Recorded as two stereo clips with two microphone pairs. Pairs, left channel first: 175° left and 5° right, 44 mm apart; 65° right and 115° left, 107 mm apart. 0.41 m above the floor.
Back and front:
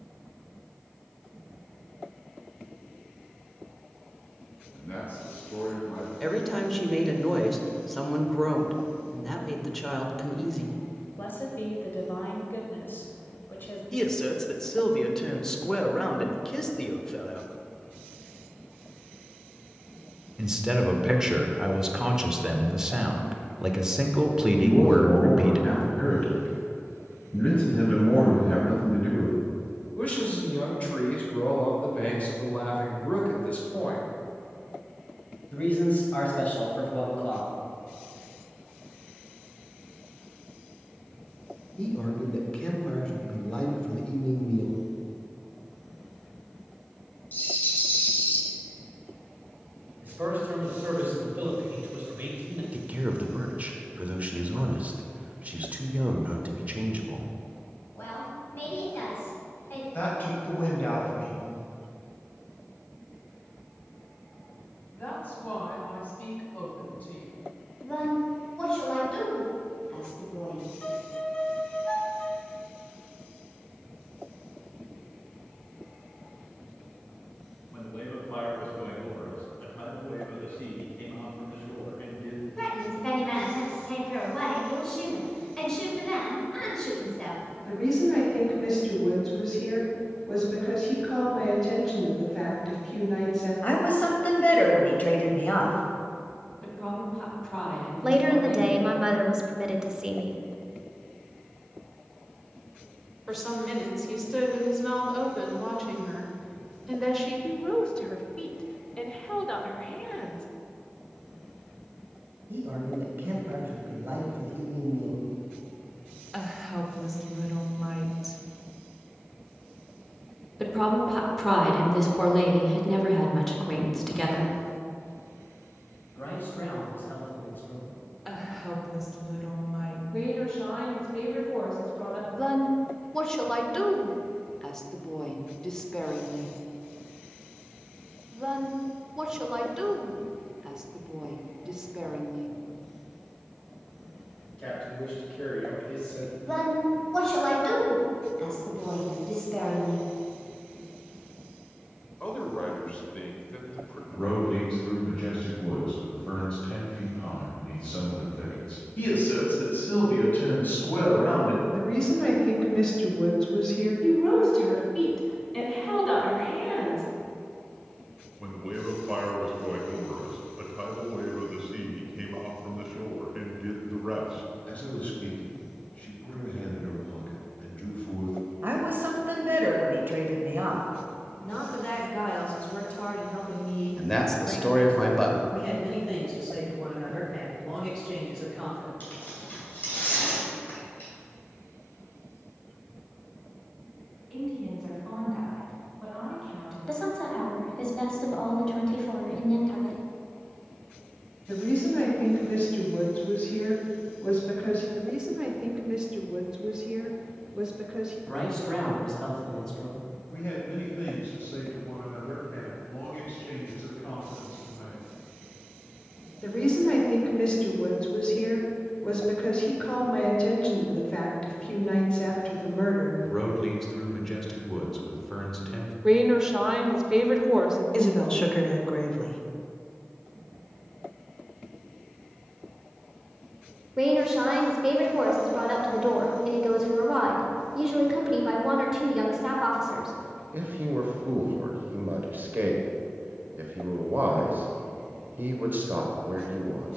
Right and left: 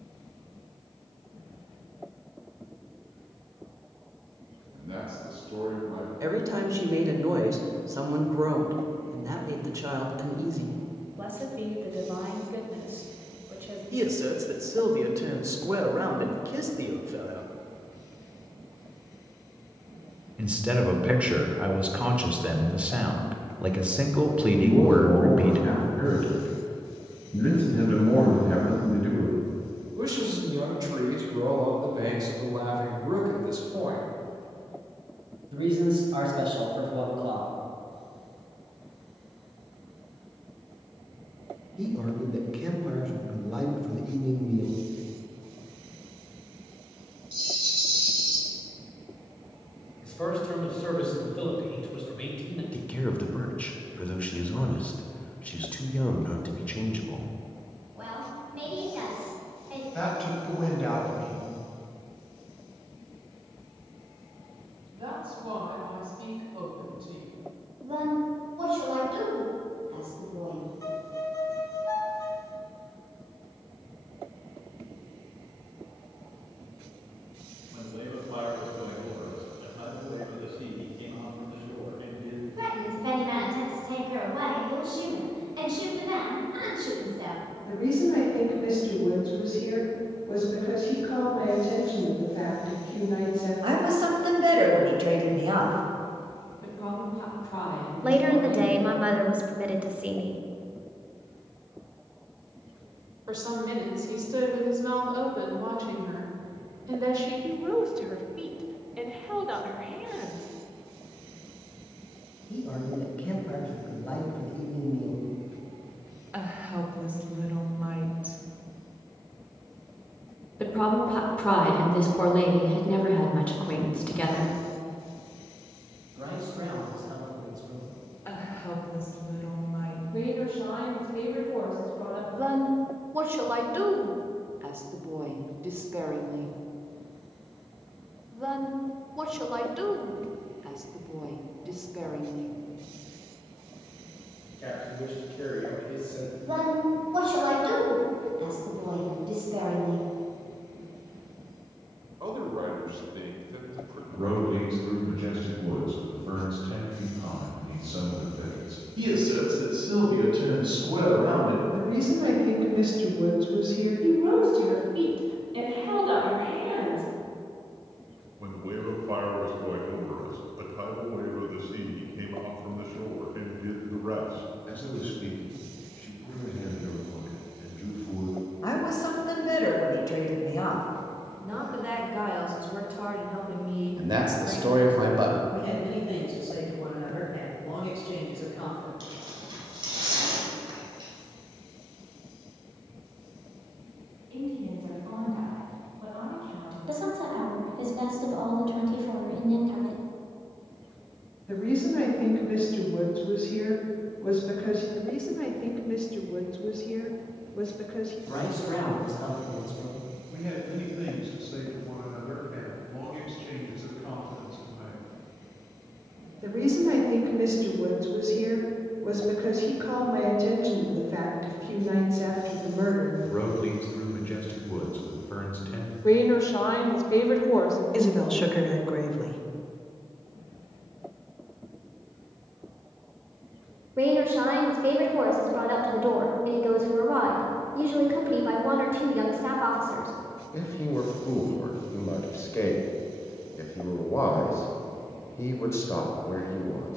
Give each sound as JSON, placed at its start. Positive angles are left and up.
{"t": 4.7, "sound": "a man speaking", "azimuth_deg": 135, "distance_m": 3.0}
{"t": 6.2, "sound": "a woman speaking", "azimuth_deg": 90, "distance_m": 0.9}
{"t": 11.2, "sound": "a woman speaking", "azimuth_deg": 175, "distance_m": 1.5}
{"t": 13.9, "sound": "a man speaking", "azimuth_deg": 110, "distance_m": 0.8}
{"t": 20.4, "sound": "a man speaking", "azimuth_deg": 50, "distance_m": 0.8}
{"t": 24.6, "sound": "a man speaking", "azimuth_deg": -140, "distance_m": 2.5}
{"t": 30.0, "sound": "a man speaking", "azimuth_deg": 135, "distance_m": 1.9}
{"t": 35.5, "sound": "a man speaking", "azimuth_deg": 125, "distance_m": 2.0}
{"t": 41.8, "sound": "a man speaking", "azimuth_deg": -170, "distance_m": 1.2}
{"t": 47.3, "sound": "a rattle", "azimuth_deg": 140, "distance_m": 1.3}
{"t": 50.0, "sound": "a man speaking", "azimuth_deg": 10, "distance_m": 1.9}
{"t": 52.7, "sound": "a man speaking", "azimuth_deg": 0, "distance_m": 0.9}
{"t": 58.0, "sound": "a woman speaking", "azimuth_deg": -170, "distance_m": 3.0}
{"t": 59.9, "sound": "a man speaking", "azimuth_deg": -150, "distance_m": 2.5}
{"t": 64.9, "sound": "a woman speaking", "azimuth_deg": 130, "distance_m": 3.0}
{"t": 67.8, "sound": "a woman speaking", "azimuth_deg": 105, "distance_m": 2.5}
{"t": 70.8, "sound": "a violin", "azimuth_deg": -120, "distance_m": 0.6}
{"t": 77.7, "sound": "a man speaking", "azimuth_deg": 130, "distance_m": 3.0}
{"t": 82.6, "sound": "a woman speaking", "azimuth_deg": 100, "distance_m": 1.7}
{"t": 87.7, "sound": "a woman speaking", "azimuth_deg": -100, "distance_m": 2.0}
{"t": 93.6, "sound": "a woman speaking", "azimuth_deg": 125, "distance_m": 1.6}
{"t": 96.6, "sound": "a woman speaking", "azimuth_deg": -120, "distance_m": 2.5}
{"t": 98.0, "sound": "a woman speaking", "azimuth_deg": 50, "distance_m": 0.8}
{"t": 103.3, "sound": "a woman speaking", "azimuth_deg": 85, "distance_m": 1.3}
{"t": 107.4, "sound": "a woman speaking", "azimuth_deg": 180, "distance_m": 0.7}
{"t": 112.5, "sound": "a man speaking", "azimuth_deg": 5, "distance_m": 2.0}
{"t": 116.3, "sound": "a woman speaking", "azimuth_deg": 75, "distance_m": 0.8}
{"t": 120.6, "sound": "a woman speaking", "azimuth_deg": -110, "distance_m": 1.3}
{"t": 126.2, "sound": "a man speaking", "azimuth_deg": 150, "distance_m": 2.5}
{"t": 128.2, "sound": "a woman speaking", "azimuth_deg": -85, "distance_m": 1.2}
{"t": 130.1, "sound": "a woman speaking", "azimuth_deg": -120, "distance_m": 2.5}
{"t": 132.3, "sound": "a woman speaking", "azimuth_deg": 120, "distance_m": 0.8}
{"t": 138.3, "sound": "a woman speaking", "azimuth_deg": 35, "distance_m": 0.8}
{"t": 144.6, "sound": "a man speaking", "azimuth_deg": -135, "distance_m": 2.0}
{"t": 146.4, "sound": "a woman speaking", "azimuth_deg": 95, "distance_m": 2.0}
{"t": 152.2, "sound": "a man speaking", "azimuth_deg": 125, "distance_m": 1.2}
{"t": 154.1, "sound": "a man speaking", "azimuth_deg": 110, "distance_m": 1.7}
{"t": 159.0, "sound": "a man speaking", "azimuth_deg": 140, "distance_m": 2.5}
{"t": 161.7, "sound": "a woman speaking", "azimuth_deg": 105, "distance_m": 2.0}
{"t": 164.0, "sound": "a woman speaking", "azimuth_deg": 95, "distance_m": 3.0}
{"t": 168.4, "sound": "a man speaking", "azimuth_deg": 70, "distance_m": 1.2}
{"t": 174.7, "sound": "a man speaking", "azimuth_deg": -135, "distance_m": 2.0}
{"t": 178.6, "sound": "a woman speaking", "azimuth_deg": -25, "distance_m": 1.6}
{"t": 181.4, "sound": "a woman speaking", "azimuth_deg": 175, "distance_m": 1.4}
{"t": 184.0, "sound": "a man speaking", "azimuth_deg": 95, "distance_m": 1.2}
{"t": 185.5, "sound": "a man speaking", "azimuth_deg": -115, "distance_m": 2.5}
{"t": 189.0, "sound": "tearing paper", "azimuth_deg": 135, "distance_m": 2.5}
{"t": 194.3, "sound": "a woman speaking", "azimuth_deg": 90, "distance_m": 3.0}
{"t": 196.9, "sound": "a woman speaking", "azimuth_deg": 105, "distance_m": 1.8}
{"t": 201.5, "sound": "a woman speaking", "azimuth_deg": -140, "distance_m": 2.5}
{"t": 204.9, "sound": "a woman speaking", "azimuth_deg": -5, "distance_m": 0.8}
{"t": 208.3, "sound": "a man speaking", "azimuth_deg": -120, "distance_m": 2.5}
{"t": 210.3, "sound": "a man speaking", "azimuth_deg": -165, "distance_m": 1.7}
{"t": 216.4, "sound": "a woman speaking", "azimuth_deg": 130, "distance_m": 1.5}
{"t": 223.2, "sound": "a man speaking", "azimuth_deg": -110, "distance_m": 1.3}
{"t": 226.0, "sound": "a woman speaking", "azimuth_deg": -70, "distance_m": 0.9}
{"t": 227.9, "sound": "a woman speaking", "azimuth_deg": -145, "distance_m": 0.9}
{"t": 234.0, "sound": "a woman speaking", "azimuth_deg": 65, "distance_m": 1.1}
{"t": 240.5, "sound": "a man speaking", "azimuth_deg": -15, "distance_m": 1.3}